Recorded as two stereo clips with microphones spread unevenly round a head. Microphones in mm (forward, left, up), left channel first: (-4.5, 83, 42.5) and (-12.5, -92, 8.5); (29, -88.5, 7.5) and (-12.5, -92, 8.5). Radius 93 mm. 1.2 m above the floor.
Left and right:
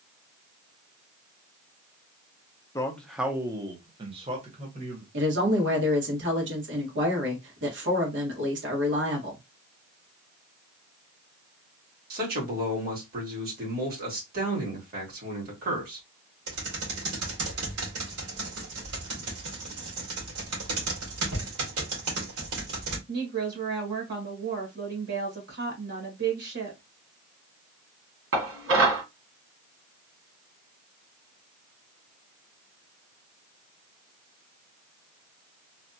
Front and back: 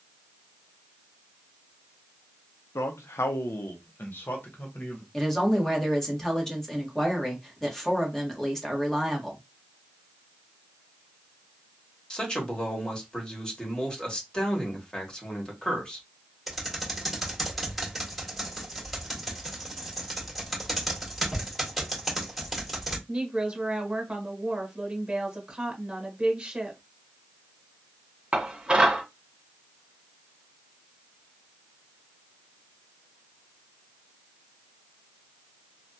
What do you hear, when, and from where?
2.8 s a man speaking: 15° left, 0.5 m; by 5.0 s 40° right, 1.4 m
5.1 s a woman speaking: 80° right, 1.6 m
12.1 s a man speaking: 65° right, 2 m
16.5 s typing on a keyboard: 90° right, 1.8 m
23.1 s a woman speaking: 105° right, 1.5 m
28.3 s dishes clattering: 110° right, 1.8 m